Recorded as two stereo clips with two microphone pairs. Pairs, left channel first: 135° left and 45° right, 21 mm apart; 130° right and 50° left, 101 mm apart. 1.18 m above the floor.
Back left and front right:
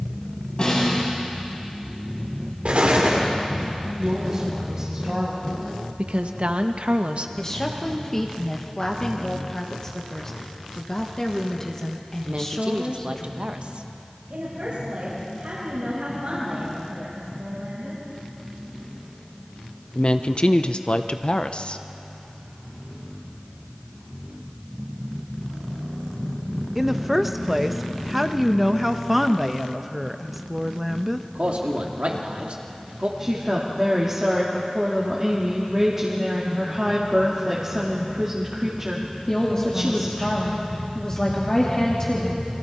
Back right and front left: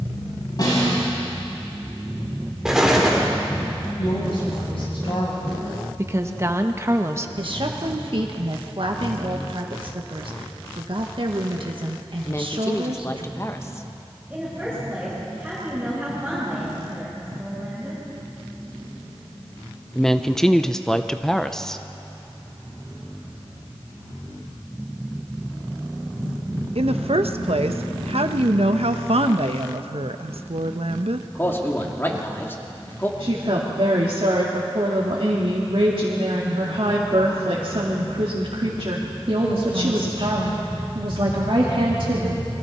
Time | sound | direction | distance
0.6 | a snare drum | 175° right | 8.5 m
2.6 | an explosion | 35° right | 3 m
4.0 | a woman speaking | 105° right | 8.5 m
6.0 | a woman speaking | 15° right | 1.2 m
7.4 | a woman speaking | 75° left | 1.6 m
12.2 | a woman speaking | 70° right | 1.3 m
14.3 | a woman speaking | 35° right | 7 m
19.9 | a woman speaking | 145° left | 0.8 m
26.8 | a woman speaking | 40° left | 0.8 m
31.4 | a man speaking | 60° right | 2 m
33.2 | a woman speaking | 25° left | 2.5 m
39.3 | a woman speaking | 80° left | 2.5 m